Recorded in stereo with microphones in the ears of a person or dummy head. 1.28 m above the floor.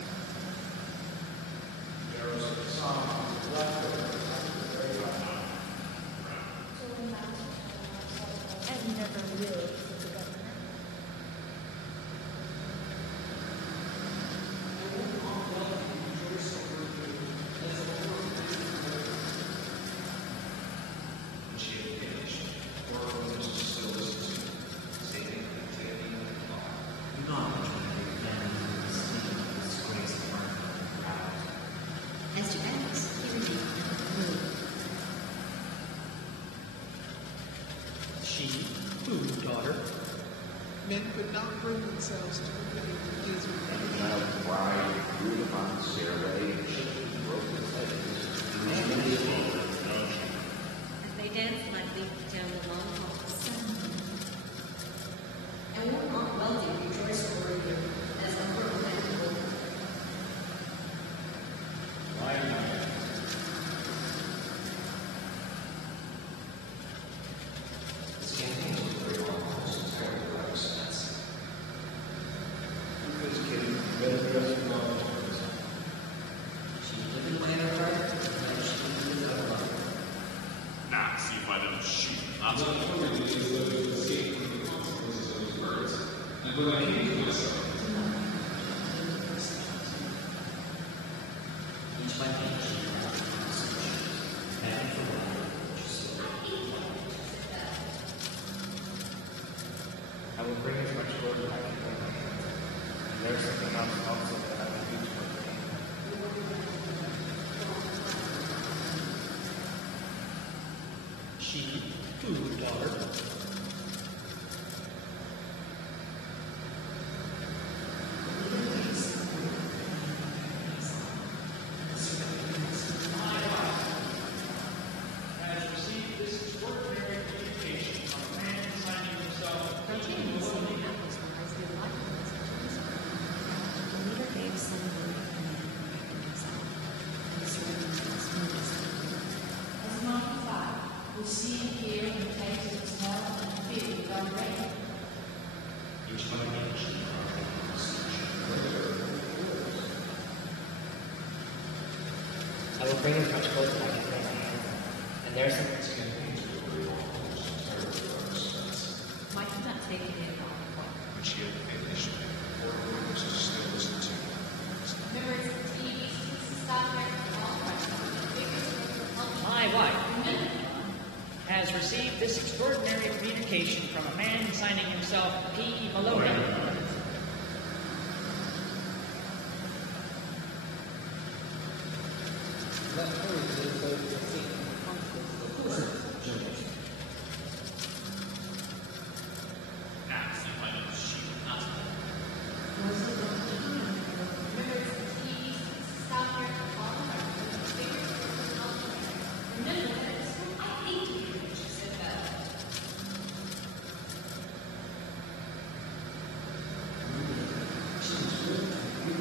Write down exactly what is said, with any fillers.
Men could not bring themselves to the days with child cried, grew upon the stairway, and shaking broke his head. As they danced lightly down the long hall to sun. And won't Aunt Wealthy rejoice over you as a little man? Why not? This campaign was very long. Nah, see if I didn't shoot. I'm not told you to escape from the consequences of those words. And when I came to myself, each by each, and for one, I will bring as much glory as I can bring. There's something else also that I will do to my brain. She, too, daughter. Has received this extraordinary communication from a man signing himself. Continuously happens as the life the leader gave some word of command regarding himself, and serving his ministry. As a matter of fact, we see and hear and taste and smell and feel God reign. Each one of each I will bring as much clothes as I can lay my hands on, and there are some things you can do to really want to Mike did not take it in on the point. When she had finished, there were rumors to still listen to. Remember, it's T V, stop there, all questions. My wife has received this extraordinary communication from a man signing himself P. Maloney. Let her live both the faith and the conflict of the word, Joseph. Now, see if I can shoot not. Was it not the time? Remember, it's T V, stop there, all questions. Remember that it's what I hate to hear what you said about it.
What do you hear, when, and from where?
2.0 s a man speaking: 90° right, 2.5 m
6.7 s a woman speaking: 10° right (ahead or behind), 2 m
8.7 s a woman speaking: 10° right (ahead or behind), 0.6 m
14.8 s a woman speaking: 15° right (ahead or behind), 3 m
21.5 s a man speaking: 65° right (ahead or behind), 2.5 m
27.2 s a man speaking: 85° left, 1.5 m
32.3 s a woman speaking: 45° right (ahead or behind), 0.8 m
38.2 s a woman speaking: 50° left (ahead or behind), 0.7 m
40.8 s a woman speaking: 25° left (ahead or behind), 0.5 m
43.7 s a man speaking: 15° right (ahead or behind), 0.6 m
48.5 s a man speaking: 90° right, 1.6 m
51.0 s a woman speaking: 45° right (ahead or behind), 0.6 m
53.3 s a woman speaking: 60° right (ahead or behind), 2 m
55.7 s a woman speaking: 55° left (ahead or behind), 1.5 m
62.1 s a man speaking: 20° left (ahead or behind), 1.9 m
68.2 s a man speaking: 20° right (ahead or behind), 3 m
73.0 s a man speaking: 50° right (ahead or behind), 1.9 m
76.8 s a man speaking: 60° right (ahead or behind), 1.3 m
80.9 s a man speaking: 90° left, 1.0 m
82.5 s a man speaking: 25° left (ahead or behind), 3 m
87.6 s a woman speaking: 10° left (ahead or behind), 2.5 m
92.0 s a man speaking: 65° left (ahead or behind), 1.2 m
96.2 s a woman speaking: 80° right, 2.5 m
100.4 s a man speaking: 20° left (ahead or behind), 0.9 m
106.0 s a woman speaking: 50° right (ahead or behind), 2.5 m
111.4 s a woman speaking: 45° right (ahead or behind), 0.9 m
118.2 s a woman speaking: centre (ahead or behind), 3 m
123.1 s a man speaking: 25° left (ahead or behind), 2 m
129.9 s a woman speaking: 60° right (ahead or behind), 0.8 m
133.9 s a woman speaking: 40° right (ahead or behind), 0.5 m
139.8 s a woman speaking: 10° right (ahead or behind), 1.6 m
146.1 s a man speaking: 45° right (ahead or behind), 3 m
148.3 s a man speaking: 50° right (ahead or behind), 0.8 m
152.8 s a man speaking: 25° left (ahead or behind), 0.7 m
155.8 s a man speaking: 45° left (ahead or behind), 2 m
159.3 s a woman speaking: 55° left (ahead or behind), 0.9 m
161.1 s a man speaking: 55° left (ahead or behind), 0.9 m
165.0 s a woman speaking: 15° left (ahead or behind), 1.9 m
169.4 s a man speaking: 45° right (ahead or behind), 0.6 m
176.0 s a man speaking: 55° right (ahead or behind), 1.2 m
182.9 s a man speaking: 20° left (ahead or behind), 0.5 m
185.4 s a man speaking: 65° right (ahead or behind), 0.7 m
190.1 s a man speaking: 65° right (ahead or behind), 1.0 m
192.8 s a woman speaking: 80° right, 1.2 m
194.5 s a woman speaking: 10° right (ahead or behind), 3 m
200.6 s a woman speaking: 70° left (ahead or behind), 2 m
207.0 s a woman speaking: 75° right (ahead or behind), 1.3 m